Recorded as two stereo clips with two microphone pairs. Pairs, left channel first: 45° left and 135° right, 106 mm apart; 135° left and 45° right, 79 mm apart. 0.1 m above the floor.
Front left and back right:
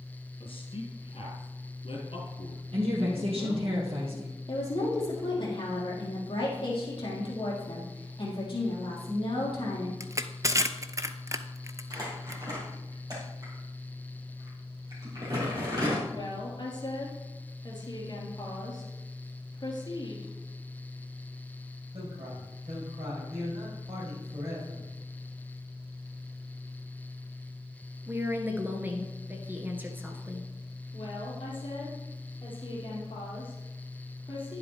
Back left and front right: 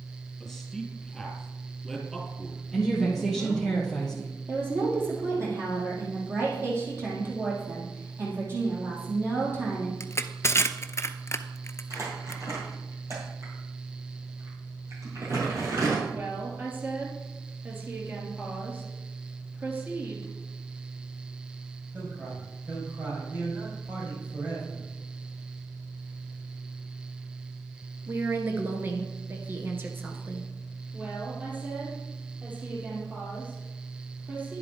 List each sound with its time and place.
0.4 s a man speaking: 50° left, 2.5 m
2.7 s a woman speaking: 135° right, 2.5 m
4.5 s a woman speaking: 10° left, 4 m
10.0 s crushing: 175° left, 0.5 m
11.9 s crumpling: 85° right, 4 m
16.1 s a woman speaking: 15° left, 2.5 m
21.9 s a man speaking: 110° right, 4.5 m
28.1 s a woman speaking: 75° right, 1.4 m
30.9 s a woman speaking: 20° left, 3 m